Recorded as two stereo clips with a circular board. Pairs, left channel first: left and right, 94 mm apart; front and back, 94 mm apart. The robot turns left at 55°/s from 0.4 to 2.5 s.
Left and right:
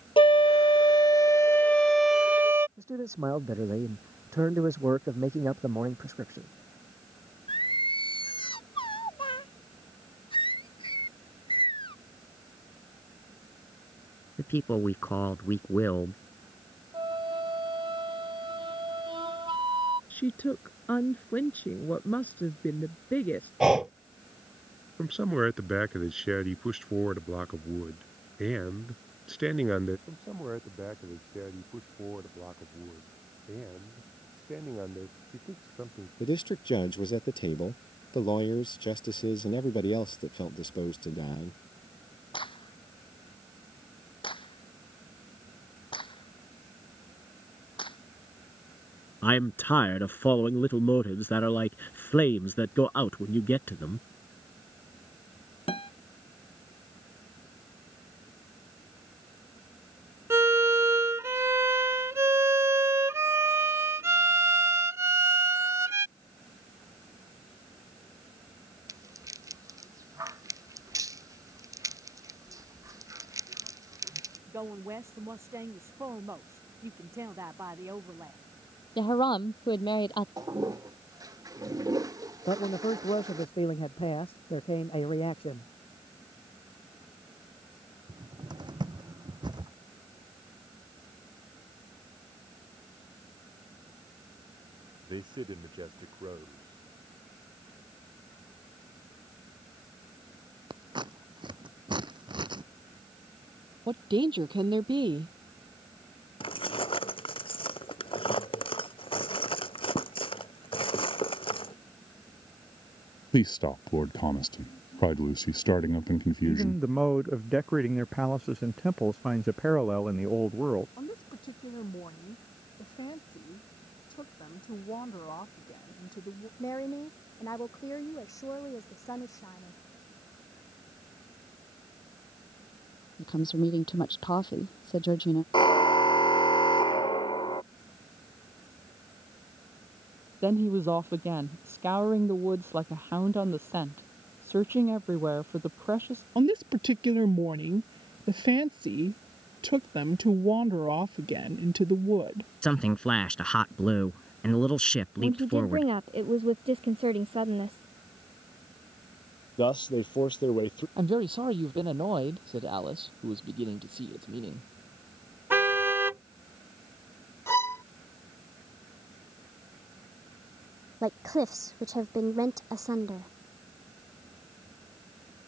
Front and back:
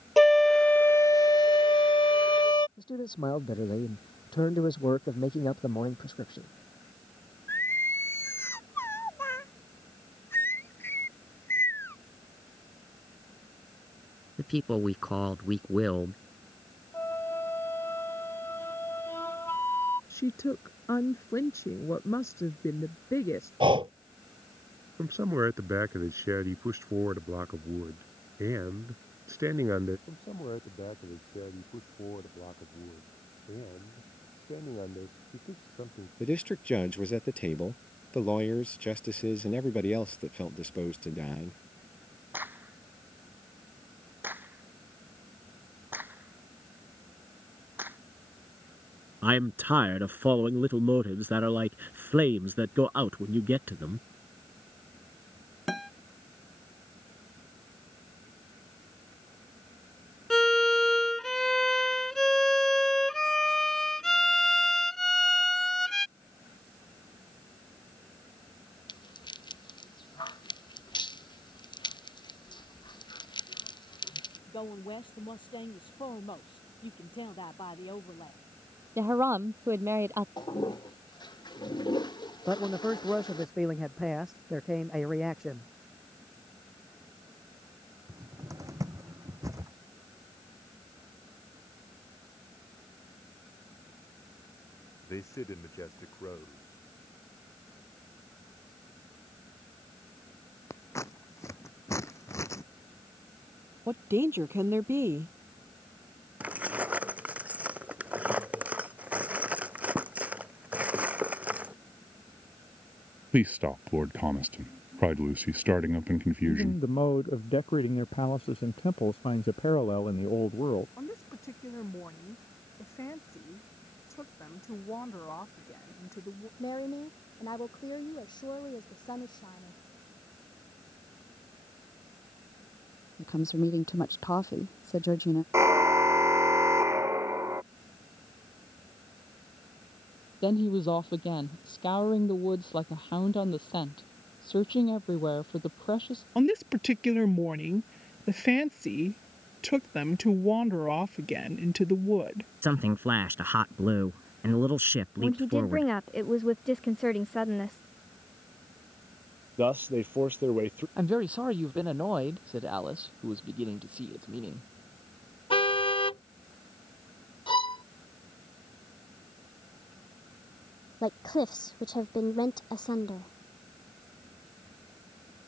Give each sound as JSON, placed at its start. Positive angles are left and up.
{"t": 0.2, "sound": "a flute", "azimuth_deg": 90}
{"t": 2.8, "sound": "a man speaking", "azimuth_deg": -30}
{"t": 7.5, "sound": "singing", "azimuth_deg": 65}
{"t": 14.4, "sound": "a man speaking", "azimuth_deg": 90}
{"t": 16.9, "sound": "a flute", "azimuth_deg": -65}
{"t": 20.1, "sound": "a woman speaking", "azimuth_deg": 30}
{"t": 23.6, "sound": "breathing", "azimuth_deg": -175}
{"t": 25.0, "sound": "a man speaking", "azimuth_deg": -170}
{"t": 30.1, "sound": "a man speaking", "azimuth_deg": -10}
{"t": 36.2, "sound": "a man speaking", "azimuth_deg": 75}
{"t": 42.3, "sound": "a crack", "azimuth_deg": 110}
{"t": 49.2, "sound": "a man speaking", "azimuth_deg": 135}
{"t": 55.7, "sound": "a guitar", "azimuth_deg": 90}
{"t": 60.3, "sound": "a violin", "azimuth_deg": -85}
{"t": 68.9, "sound": "a rattle", "azimuth_deg": -35}
{"t": 74.5, "sound": "a woman speaking", "azimuth_deg": -30}
{"t": 79.0, "sound": "a woman speaking", "azimuth_deg": 120}
{"t": 80.4, "sound": "a toilet flushing", "azimuth_deg": -40}
{"t": 82.5, "sound": "a man speaking", "azimuth_deg": 95}
{"t": 88.1, "sound": "a cupboard door", "azimuth_deg": -125}
{"t": 95.0, "sound": "a man speaking", "azimuth_deg": -55}
{"t": 100.7, "sound": "scissors", "azimuth_deg": -60}
{"t": 103.9, "sound": "a woman speaking", "azimuth_deg": -120}
{"t": 106.4, "sound": "keys jangling", "azimuth_deg": 105}
{"t": 113.3, "sound": "a man speaking", "azimuth_deg": 110}
{"t": 116.4, "sound": "a man speaking", "azimuth_deg": 0}
{"t": 121.0, "sound": "a woman speaking", "azimuth_deg": 60}
{"t": 126.6, "sound": "a woman speaking", "azimuth_deg": 35}
{"t": 133.2, "sound": "a woman speaking", "azimuth_deg": 55}
{"t": 135.5, "sound": "a car horn", "azimuth_deg": 120}
{"t": 140.4, "sound": "a woman speaking", "azimuth_deg": -30}
{"t": 146.3, "sound": "a woman speaking", "azimuth_deg": -90}
{"t": 152.6, "sound": "a man speaking", "azimuth_deg": 160}
{"t": 155.2, "sound": "a woman speaking", "azimuth_deg": -85}
{"t": 159.6, "sound": "a man speaking", "azimuth_deg": 115}
{"t": 161.0, "sound": "a man speaking", "azimuth_deg": -105}
{"t": 165.5, "sound": "a car horn", "azimuth_deg": -25}
{"t": 167.5, "sound": "a violin", "azimuth_deg": 25}
{"t": 171.0, "sound": "a woman speaking", "azimuth_deg": -40}